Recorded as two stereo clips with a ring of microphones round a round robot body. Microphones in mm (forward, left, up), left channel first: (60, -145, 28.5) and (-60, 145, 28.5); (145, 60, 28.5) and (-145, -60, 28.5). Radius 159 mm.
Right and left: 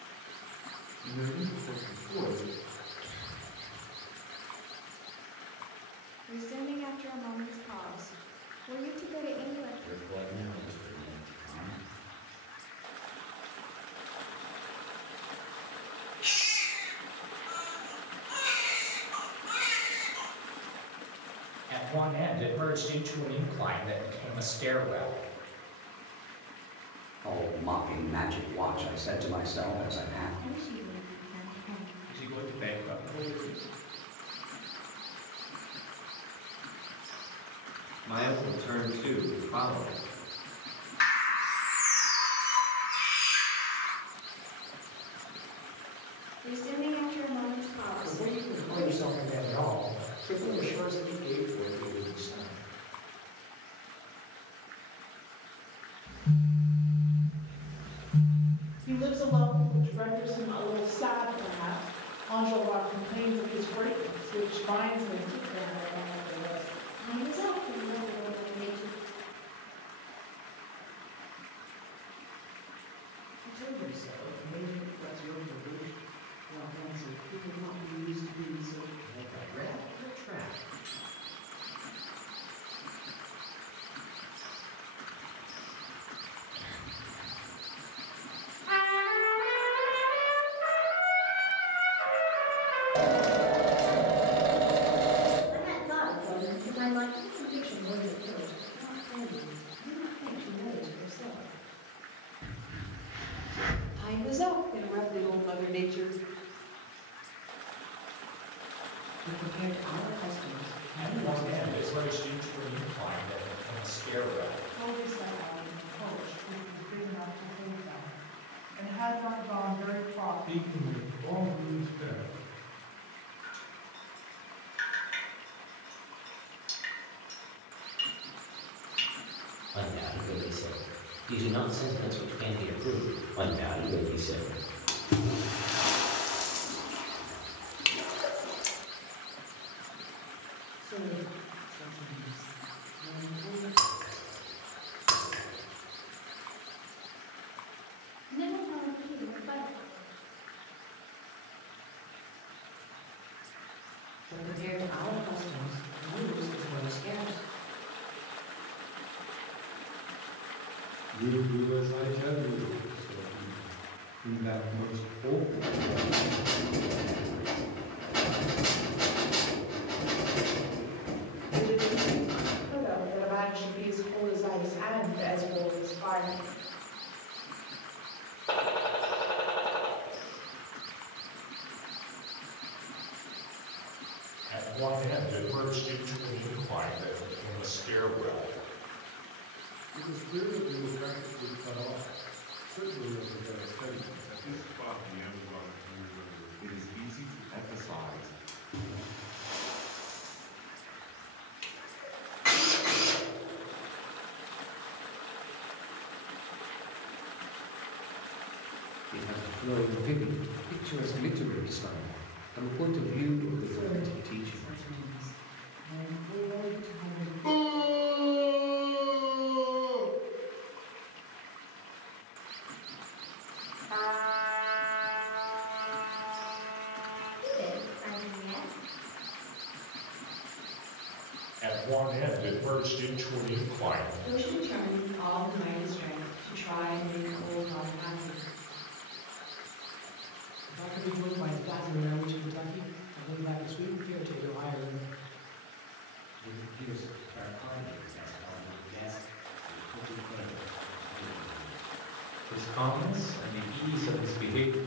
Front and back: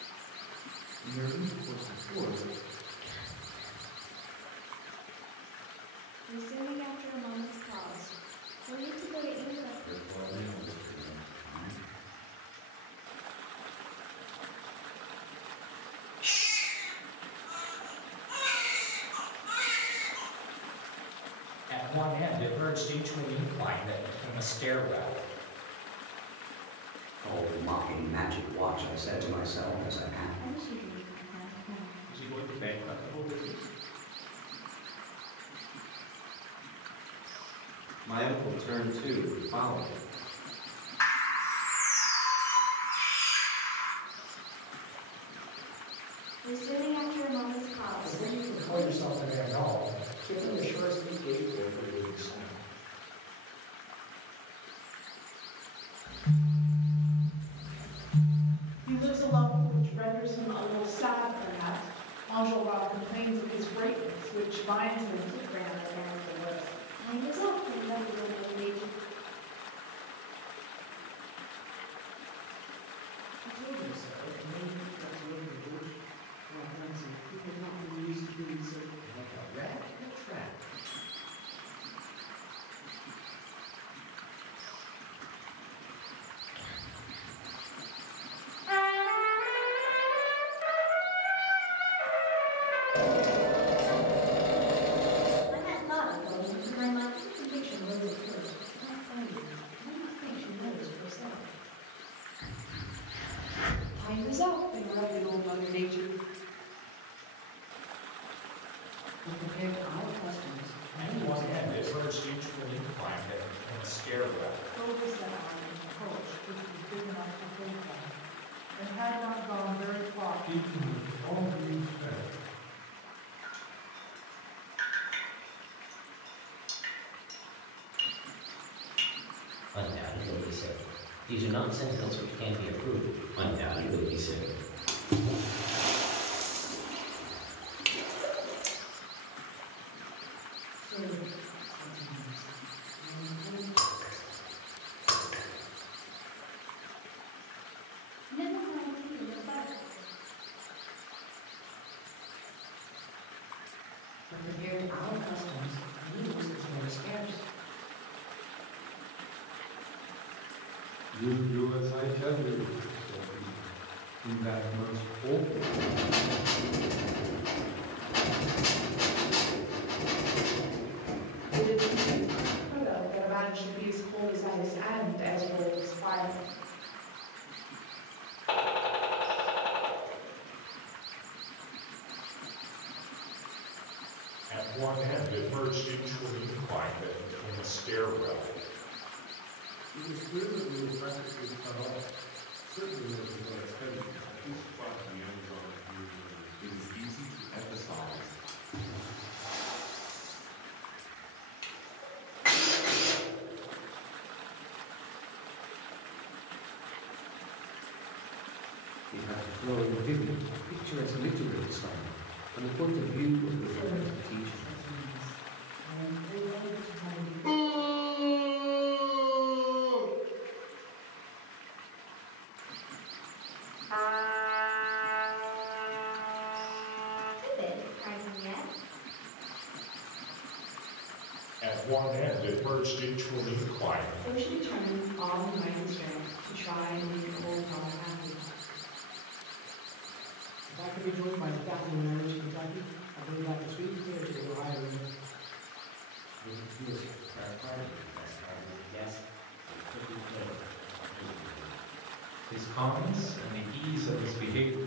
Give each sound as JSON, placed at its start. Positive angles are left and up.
{"t": 1.0, "sound": "a man speaking", "azimuth_deg": -100, "distance_m": 1.7}
{"t": 2.8, "sound": "whispering", "azimuth_deg": 45, "distance_m": 1.6}
{"t": 6.3, "sound": "a woman speaking", "azimuth_deg": -155, "distance_m": 0.7}
{"t": 9.8, "sound": "a man speaking", "azimuth_deg": 50, "distance_m": 1.3}
{"t": 16.2, "sound": "a baby crying", "azimuth_deg": -60, "distance_m": 1.8}
{"t": 21.7, "sound": "a man speaking", "azimuth_deg": 65, "distance_m": 1.1}
{"t": 27.2, "sound": "a man speaking", "azimuth_deg": -155, "distance_m": 0.8}
{"t": 30.4, "sound": "a woman speaking", "azimuth_deg": -85, "distance_m": 1.8}
{"t": 32.1, "sound": "a man speaking", "azimuth_deg": -45, "distance_m": 0.8}
{"t": 38.0, "sound": "a man speaking", "azimuth_deg": -80, "distance_m": 1.9}
{"t": 41.0, "sound": "a bird", "azimuth_deg": -50, "distance_m": 0.7}
{"t": 46.4, "sound": "a woman speaking", "azimuth_deg": -15, "distance_m": 1.1}
{"t": 48.0, "sound": "a man speaking", "azimuth_deg": -25, "distance_m": 1.4}
{"t": 51.0, "sound": "a man speaking", "azimuth_deg": -40, "distance_m": 1.2}
{"t": 56.1, "sound": "a phone buzzing", "azimuth_deg": 0, "distance_m": 1.1}
{"t": 58.9, "sound": "a woman speaking", "azimuth_deg": -5, "distance_m": 1.0}
{"t": 65.3, "sound": "a woman speaking", "azimuth_deg": -90, "distance_m": 1.6}
{"t": 67.0, "sound": "a woman speaking", "azimuth_deg": -110, "distance_m": 0.8}
{"t": 73.4, "sound": "a man speaking", "azimuth_deg": -115, "distance_m": 1.9}
{"t": 75.0, "sound": "a woman speaking", "azimuth_deg": -100, "distance_m": 2.0}
{"t": 79.0, "sound": "a man speaking", "azimuth_deg": 70, "distance_m": 1.6}
{"t": 80.8, "sound": "a microwave", "azimuth_deg": -80, "distance_m": 1.8}
{"t": 86.3, "sound": "whispering", "azimuth_deg": 140, "distance_m": 1.3}
{"t": 88.7, "sound": "a trumpet", "azimuth_deg": 70, "distance_m": 1.3}
{"t": 93.0, "sound": "a drill", "azimuth_deg": 90, "distance_m": 0.6}
{"t": 95.5, "sound": "a woman speaking", "azimuth_deg": -5, "distance_m": 1.1}
{"t": 97.1, "sound": "a woman speaking", "azimuth_deg": -110, "distance_m": 1.5}
{"t": 102.4, "sound": "a crack", "azimuth_deg": 40, "distance_m": 1.0}
{"t": 104.0, "sound": "a woman speaking", "azimuth_deg": 20, "distance_m": 1.1}
{"t": 109.2, "sound": "a woman speaking", "azimuth_deg": 130, "distance_m": 1.2}
{"t": 111.0, "sound": "a man speaking", "azimuth_deg": 40, "distance_m": 1.6}
{"t": 114.8, "sound": "a woman speaking", "azimuth_deg": 125, "distance_m": 1.5}
{"t": 120.5, "sound": "a man speaking", "azimuth_deg": 95, "distance_m": 1.7}
{"t": 123.4, "sound": "dripping", "azimuth_deg": -150, "distance_m": 1.4}
{"t": 129.7, "sound": "a man speaking", "azimuth_deg": 110, "distance_m": 1.4}
{"t": 133.4, "sound": "a man speaking", "azimuth_deg": -145, "distance_m": 0.8}
{"t": 134.9, "sound": "a splash", "azimuth_deg": -95, "distance_m": 0.5}
{"t": 140.8, "sound": "a woman speaking", "azimuth_deg": 10, "distance_m": 1.1}
{"t": 143.8, "sound": "breaking glass", "azimuth_deg": 95, "distance_m": 1.1}
{"t": 148.3, "sound": "a woman speaking", "azimuth_deg": -40, "distance_m": 0.9}
{"t": 154.3, "sound": "a woman speaking", "azimuth_deg": 0, "distance_m": 1.2}
{"t": 161.1, "sound": "a man speaking", "azimuth_deg": 105, "distance_m": 0.9}
{"t": 165.5, "sound": "breathing", "azimuth_deg": 25, "distance_m": 1.0}
{"t": 171.5, "sound": "a woman speaking", "azimuth_deg": -110, "distance_m": 1.9}
{"t": 178.5, "sound": "a gunshot", "azimuth_deg": 10, "distance_m": 0.8}
{"t": 184.5, "sound": "a man speaking", "azimuth_deg": 120, "distance_m": 1.4}
{"t": 189.9, "sound": "a man speaking", "azimuth_deg": 85, "distance_m": 1.1}
{"t": 194.3, "sound": "a man speaking", "azimuth_deg": -80, "distance_m": 1.3}
{"t": 196.6, "sound": "a man speaking", "azimuth_deg": 45, "distance_m": 0.8}
{"t": 198.5, "sound": "a splash", "azimuth_deg": -50, "distance_m": 1.0}
{"t": 202.4, "sound": "a drill", "azimuth_deg": -60, "distance_m": 1.9}
{"t": 209.1, "sound": "a man speaking", "azimuth_deg": -55, "distance_m": 0.8}
{"t": 213.7, "sound": "a woman speaking", "azimuth_deg": -65, "distance_m": 1.8}
{"t": 217.4, "sound": "a scream", "azimuth_deg": -90, "distance_m": 1.8}
{"t": 223.9, "sound": "a trumpet", "azimuth_deg": -170, "distance_m": 1.0}
{"t": 227.4, "sound": "a woman speaking", "azimuth_deg": -85, "distance_m": 1.3}
{"t": 231.6, "sound": "a man speaking", "azimuth_deg": 75, "distance_m": 0.8}
{"t": 234.2, "sound": "a woman speaking", "azimuth_deg": -65, "distance_m": 1.8}
{"t": 240.7, "sound": "a man speaking", "azimuth_deg": -80, "distance_m": 0.8}
{"t": 246.4, "sound": "a man speaking", "azimuth_deg": -130, "distance_m": 1.7}
{"t": 252.5, "sound": "a man speaking", "azimuth_deg": -110, "distance_m": 1.5}